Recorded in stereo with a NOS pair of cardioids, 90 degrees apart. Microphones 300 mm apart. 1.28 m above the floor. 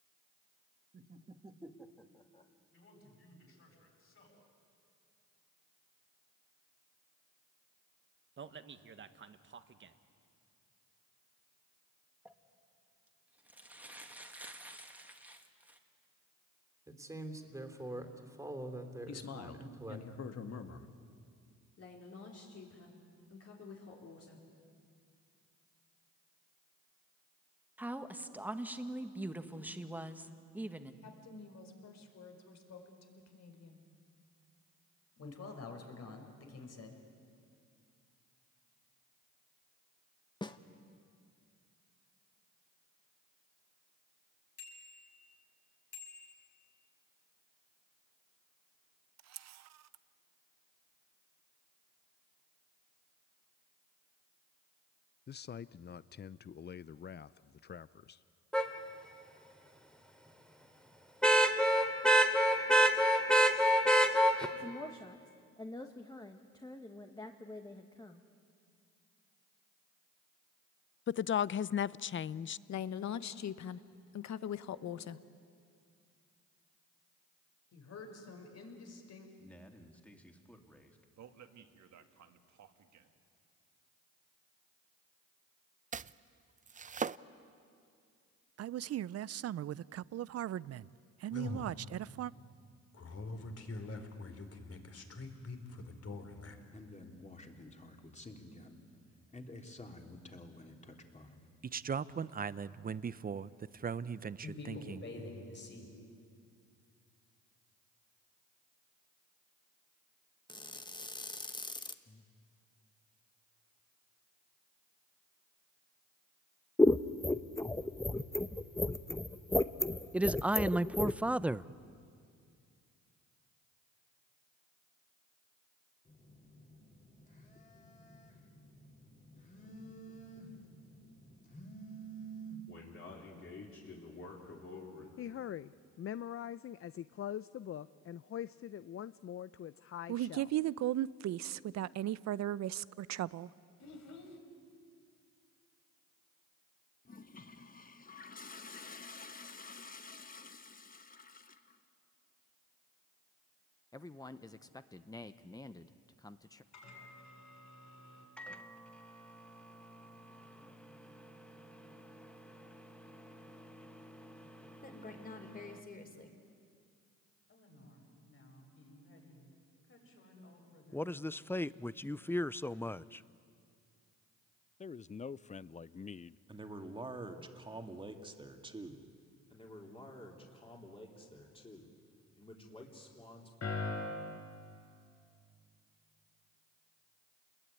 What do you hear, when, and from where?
0.9 s laughter: 35° right, 2 m; by 2.5 s 20° left, 2.5 m
2.7 s a man speaking: 45° left, 8.5 m
8.4 s a man speaking: 40° right, 1.6 m
12.2 s crumpling: 5° right, 2.5 m
16.9 s a man speaking: 10° right, 3 m
19.1 s a man speaking: 55° left, 2 m
21.8 s a woman speaking: 50° left, 4.5 m
27.8 s a woman speaking: 5° right, 1.9 m
31.0 s a woman speaking: 60° left, 4.5 m
35.2 s a man speaking: 55° left, 5.5 m
40.4 s a snare drum: 15° left, 1.4 m
44.6 s a bicycle bell: 55° left, 7 m
49.2 s a camera shutter: 65° right, 0.7 m
55.3 s a man speaking: 35° left, 0.5 m
58.5 s a car horn: straight ahead, 2.5 m
64.6 s a woman speaking: 15° left, 1.8 m
71.1 s a woman speaking: 40° left, 0.6 m
72.7 s a woman speaking: 65° left, 1.2 m
77.7 s a woman speaking: 55° left, 6 m
79.4 s a man speaking: 5° left, 3.5 m
81.2 s a man speaking: 65° right, 2.5 m
85.9 s chopping: 25° right, 0.6 m
88.6 s a man speaking: 55° right, 0.6 m
91.3 s a man speaking: 50° left, 4.5 m
96.7 s a man speaking: 25° left, 3.5 m
101.6 s a man speaking: 30° right, 0.8 m
104.4 s a man speaking: 35° left, 7 m
110.5 s crushing: 15° left, 1.3 m
112.0 s breathing: 30° left, 3 m
116.8 s scissors: 10° left, 0.9 m
120.1 s a man speaking: 5° right, 0.5 m
126.0 s a phone buzzing: 25° left, 3.5 m
132.7 s a man speaking: 45° left, 4.5 m
135.2 s a woman speaking: 50° left, 0.5 m
140.1 s a woman speaking: 65° right, 0.7 m
143.8 s a child speaking: 70° left, 5 m
147.1 s a toilet flushing: 30° left, 1.5 m
153.9 s a man speaking: 10° left, 0.9 m
156.7 s a microwave: 65° left, 8.5 m
158.4 s a microwave: 5° left, 1.5 m
164.8 s a woman speaking: 30° left, 4.5 m
167.5 s a woman speaking: 40° left, 8 m
170.9 s a man speaking: 5° left, 0.5 m
174.8 s a man speaking: 25° left, 0.5 m
176.5 s a man speaking: 15° right, 2.5 m
179.5 s a man speaking: 20° left, 3.5 m
183.6 s a piano: 55° left, 6 m